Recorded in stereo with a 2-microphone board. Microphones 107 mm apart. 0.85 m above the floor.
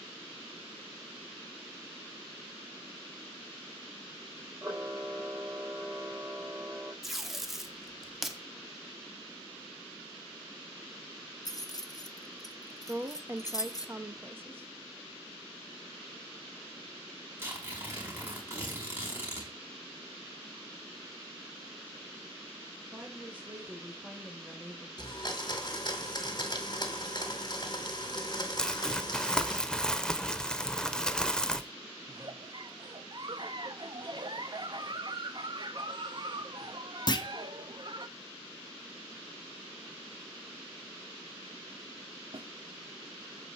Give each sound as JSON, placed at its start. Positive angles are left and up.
{"t": 4.6, "sound": "a camera shutter", "side_deg": -20, "distance_m": 5.0}
{"t": 7.0, "sound": "tape being pulled", "side_deg": 0, "distance_m": 1.1}
{"t": 11.4, "sound": "keys jangling", "side_deg": 35, "distance_m": 0.6}
{"t": 12.9, "sound": "a woman speaking", "side_deg": -20, "distance_m": 1.0}
{"t": 17.4, "sound": "tearing paper", "side_deg": -20, "distance_m": 4.5}
{"t": 22.9, "sound": "a woman speaking", "side_deg": -15, "distance_m": 3.5}
{"t": 25.0, "sound": "a blender", "side_deg": 40, "distance_m": 1.8}
{"t": 28.6, "sound": "crumpling", "side_deg": 5, "distance_m": 0.7}
{"t": 32.1, "sound": "a giggle", "side_deg": -45, "distance_m": 0.6}
{"t": 37.1, "sound": "a clunk", "side_deg": 45, "distance_m": 0.8}
{"t": 42.3, "sound": "a snare drum", "side_deg": -65, "distance_m": 1.4}